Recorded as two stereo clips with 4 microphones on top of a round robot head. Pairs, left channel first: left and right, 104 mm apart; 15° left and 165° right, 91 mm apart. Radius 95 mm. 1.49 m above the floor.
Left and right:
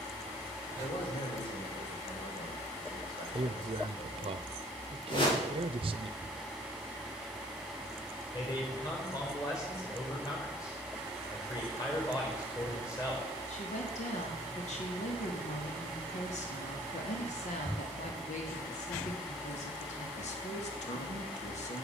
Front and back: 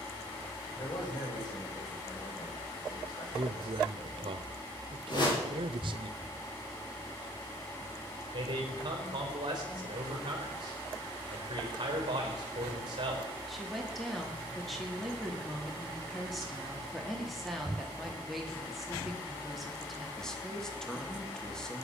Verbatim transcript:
Iya, iya. Oh. Oke, ini di sini. May they become convalescents and overnights and create higher bodies for themselves. She went down, but she lingered a moment in the peristyle for any sound that might waken the sleeping echoes of the temple. The spirits turned to a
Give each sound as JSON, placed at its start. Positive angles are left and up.
{"t": 0.8, "sound": "a man speaking", "azimuth_deg": 50, "distance_m": 5.5}
{"t": 3.3, "sound": "a man speaking", "azimuth_deg": -130, "distance_m": 0.7}
{"t": 5.1, "sound": "a whoosh", "azimuth_deg": 50, "distance_m": 6.0}
{"t": 8.3, "sound": "a man speaking", "azimuth_deg": 155, "distance_m": 5.0}
{"t": 13.5, "sound": "a woman speaking", "azimuth_deg": 105, "distance_m": 2.5}
{"t": 20.2, "sound": "a man speaking", "azimuth_deg": 95, "distance_m": 3.0}